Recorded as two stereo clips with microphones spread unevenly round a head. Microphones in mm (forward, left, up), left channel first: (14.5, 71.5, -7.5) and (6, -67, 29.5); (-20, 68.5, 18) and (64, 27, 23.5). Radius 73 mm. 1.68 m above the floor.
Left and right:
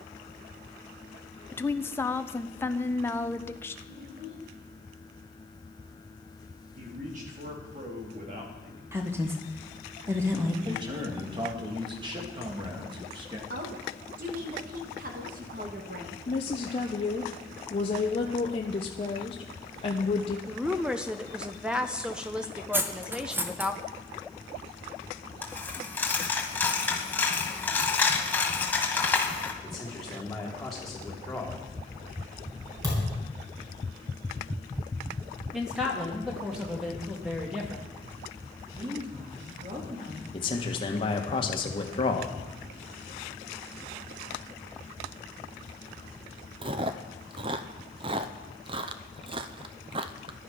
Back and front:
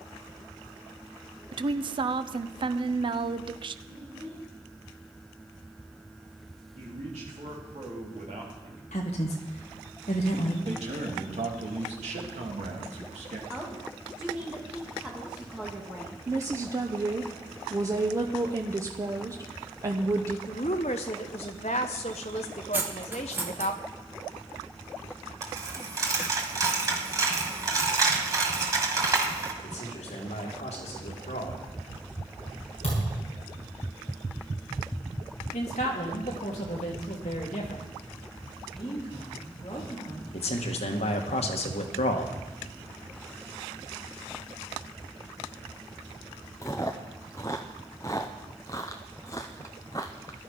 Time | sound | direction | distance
1.5 | a woman speaking | 10° left | 0.8 m
3.9 | a child speaking | 60° right | 8 m
6.8 | a man speaking | 60° right | 3.5 m
8.9 | a woman speaking | 165° right | 1.5 m
10.7 | a man speaking | 40° right | 2.5 m
13.5 | a woman speaking | 110° right | 1.6 m
16.3 | a woman speaking | 30° left | 0.8 m
20.5 | a woman speaking | 170° right | 0.7 m
22.7 | cutlery clinking | 75° right | 0.8 m
25.4 | a dropped coin | 5° right | 1.8 m
29.6 | a man speaking | 175° left | 3.5 m
32.8 | a thud | 155° right | 5 m
35.5 | a man speaking | 175° right | 2 m
38.7 | a woman speaking | 145° right | 3 m
40.3 | a man speaking | 150° left | 1.5 m
46.6 | chewing | 135° right | 0.6 m